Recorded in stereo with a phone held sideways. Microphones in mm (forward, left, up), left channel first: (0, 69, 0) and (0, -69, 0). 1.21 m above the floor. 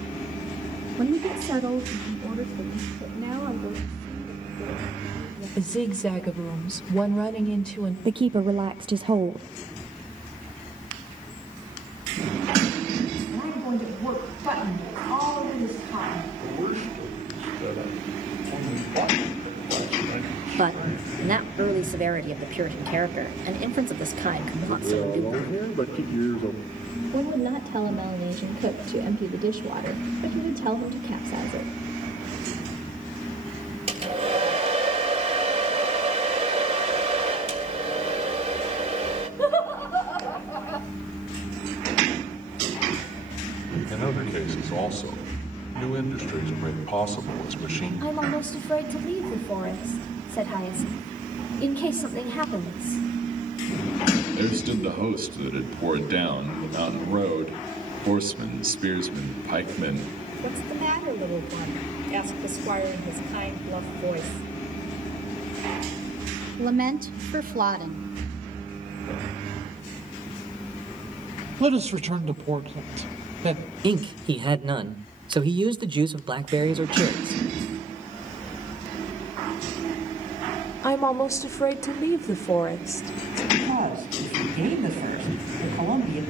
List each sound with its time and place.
1.0 s a woman speaking: 20° right (ahead or behind), 0.6 m; by 5.5 s 25° right (ahead or behind), 4 m
5.6 s a woman speaking: 5° left (ahead or behind), 1.0 m
8.1 s a woman speaking: 35° right (ahead or behind), 0.5 m
13.3 s a woman speaking: 10° right (ahead or behind), 9 m
16.4 s a man speaking: 50° right (ahead or behind), 5.5 m
20.6 s a woman speaking: 70° right (ahead or behind), 1.1 m
24.6 s a man speaking: 55° left (ahead or behind), 3 m
27.1 s a woman speaking: 85° right, 1.4 m
33.9 s a hair dryer: 45° right (ahead or behind), 4 m
39.4 s laughter: 15° left (ahead or behind), 2.5 m
43.9 s a man speaking: 45° left (ahead or behind), 6 m
48.0 s a woman speaking: 10° left (ahead or behind), 3 m
54.4 s a man speaking: 85° right, 2 m
60.4 s a woman speaking: 70° right (ahead or behind), 3.5 m
66.6 s a woman speaking: 80° right, 0.9 m
71.6 s a man speaking: 50° right (ahead or behind), 1.3 m
73.8 s a man speaking: 35° right (ahead or behind), 0.8 m
80.8 s a woman speaking: 20° left (ahead or behind), 1.0 m
83.5 s a woman speaking: 65° right (ahead or behind), 8.5 m